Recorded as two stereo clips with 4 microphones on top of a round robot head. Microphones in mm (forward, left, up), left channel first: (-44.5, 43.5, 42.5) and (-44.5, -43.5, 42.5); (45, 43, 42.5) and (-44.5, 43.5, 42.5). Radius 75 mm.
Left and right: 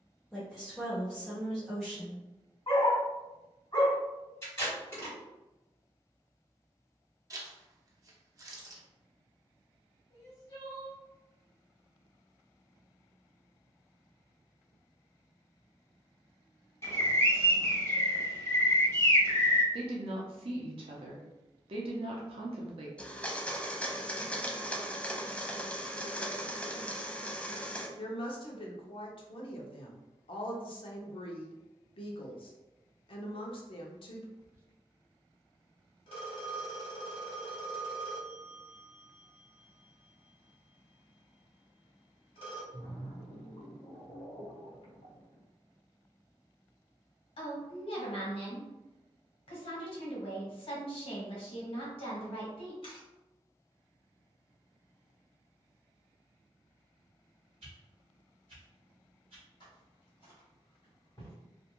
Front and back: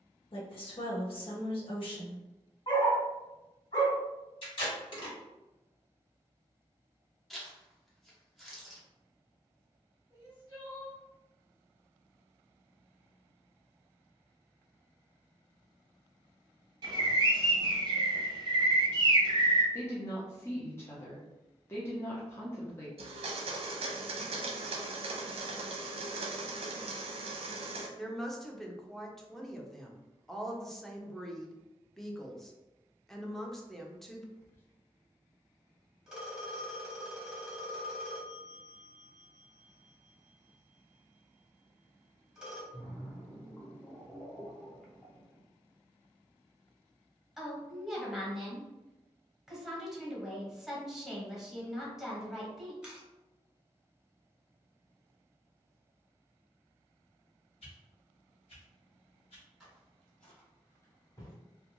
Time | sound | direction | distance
0.3 | a woman speaking | straight ahead | 1.2 m
2.7 | a dog barking | 35° left | 1.7 m
4.4 | tape being pulled | 20° left | 1.5 m
7.3 | a zipper | 90° right | 0.8 m
10.1 | crying | 30° left | 1.6 m
16.8 | a bird | 145° left | 0.6 m
19.7 | a woman speaking | 70° right | 0.6 m
23.0 | a blender | 165° left | 0.6 m
28.0 | a woman speaking | 85° left | 0.7 m
34.4 | whispering | 50° right | 0.8 m
36.1 | a phone ringing | 95° left | 1.1 m
42.7 | a splash | 80° left | 1.0 m
47.4 | a woman speaking | 95° left | 1.3 m
52.8 | a camera shutter | 100° left | 1.4 m
57.6 | a whoosh | 40° right | 1.0 m
59.6 | footsteps | 100° left | 1.6 m